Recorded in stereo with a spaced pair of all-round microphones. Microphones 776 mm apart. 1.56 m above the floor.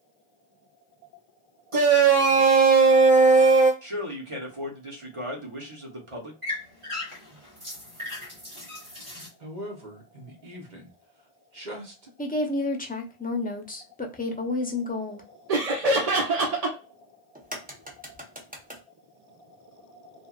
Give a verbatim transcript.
Surely you can't afford to disregard the wishes of the public. However, in the evening, just... He gave neither check nor notes, but paid always in gold.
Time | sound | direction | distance
1.7 | a shout | 50° right (ahead or behind) | 0.7 m
3.8 | a man speaking | 40° right (ahead or behind) | 1.1 m
6.4 | a squeak | 40° right (ahead or behind) | 1.3 m
9.4 | a woman speaking | 70° right (ahead or behind) | 1.2 m
12.2 | a woman speaking | 10° left (ahead or behind) | 0.6 m
15.5 | laughter | 55° right (ahead or behind) | 0.6 m
17.4 | a crack | 10° right (ahead or behind) | 0.6 m